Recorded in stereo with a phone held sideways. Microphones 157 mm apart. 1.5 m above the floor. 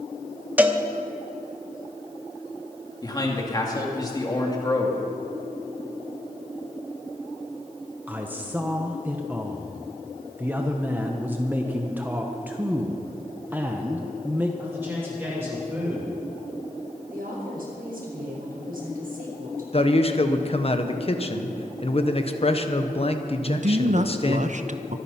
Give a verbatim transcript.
Behind the castle is the orange grove. I saw it all. The other man was making talk too, and make the chance of getting some food. The author is pleased to be able to present a sequel. Daryushka would come out of the kitchen, and with an expression of blank dejection, do you not stand.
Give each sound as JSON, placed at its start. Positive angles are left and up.
{"t": 0.6, "sound": "a cowbell", "side_deg": -10, "distance_m": 1.0}
{"t": 3.0, "sound": "a man speaking", "side_deg": 25, "distance_m": 2.5}
{"t": 8.1, "sound": "a man speaking", "side_deg": -10, "distance_m": 1.0}
{"t": 14.6, "sound": "a man speaking", "side_deg": -15, "distance_m": 7.5}
{"t": 17.1, "sound": "a woman speaking", "side_deg": -75, "distance_m": 5.5}
{"t": 19.7, "sound": "a man speaking", "side_deg": 40, "distance_m": 1.2}
{"t": 23.4, "sound": "a man speaking", "side_deg": -55, "distance_m": 0.8}